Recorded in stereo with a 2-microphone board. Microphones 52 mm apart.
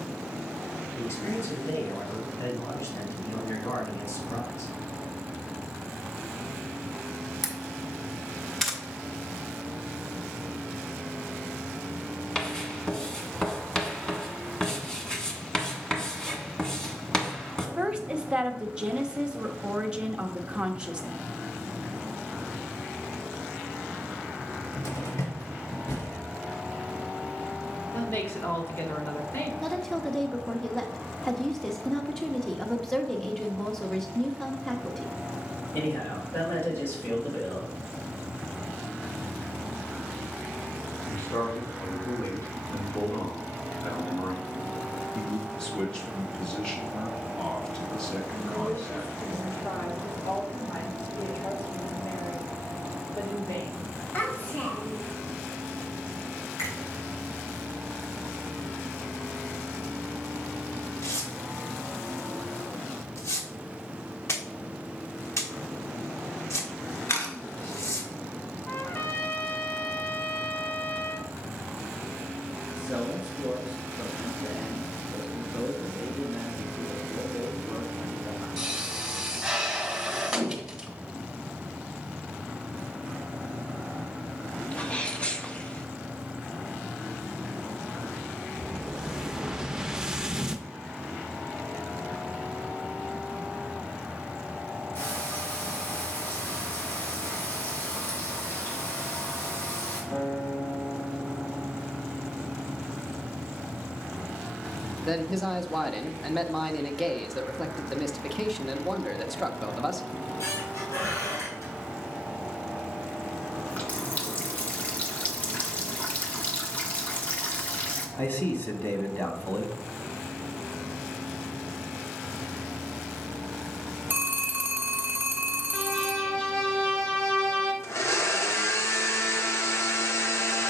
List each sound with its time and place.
1.0 s a man speaking: 70° left (ahead or behind), 3 m
7.4 s a camera shutter: 5° left (ahead or behind), 1.4 m
12.3 s writing: 15° left (ahead or behind), 1.2 m
17.8 s a woman speaking: 20° right (ahead or behind), 0.8 m
24.4 s a cupboard door: 85° left, 3 m
27.9 s a woman speaking: 55° left (ahead or behind), 1.6 m
29.6 s a woman speaking: 10° left (ahead or behind), 0.7 m
35.7 s a man speaking: 50° left (ahead or behind), 3 m
41.1 s a man speaking: 70° left (ahead or behind), 4.5 m
45.1 s a man speaking: 15° left (ahead or behind), 1.4 m
48.4 s a woman speaking: 60° left (ahead or behind), 2 m
54.1 s a child speaking: 40° left (ahead or behind), 3 m
56.6 s a finger snap: 75° left (ahead or behind), 4 m
61.0 s tearing paper: 65° left (ahead or behind), 1.3 m
67.1 s a camera shutter: 75° left (ahead or behind), 1.5 m
68.7 s a trumpet: 45° left (ahead or behind), 0.9 m
72.8 s a man speaking: 25° right (ahead or behind), 1.5 m
78.6 s a pop: 10° right (ahead or behind), 1.4 m
84.7 s a sneeze: 25° left (ahead or behind), 1.0 m
88.6 s an explosion: 15° right (ahead or behind), 0.5 m
95.0 s frying: 50° left (ahead or behind), 3.5 m
100.1 s a guitar: 65° left (ahead or behind), 3 m
105.1 s a man speaking: centre (ahead or behind), 0.6 m
110.1 s a squeak: 80° left, 3 m
113.5 s a running tap: 30° left (ahead or behind), 1.0 m
118.2 s a man speaking: 45° left (ahead or behind), 1.3 m
124.1 s a phone ringing: 40° right (ahead or behind), 0.6 m
125.7 s a violin: 20° left (ahead or behind), 1.5 m
127.8 s a blender: 55° left (ahead or behind), 0.8 m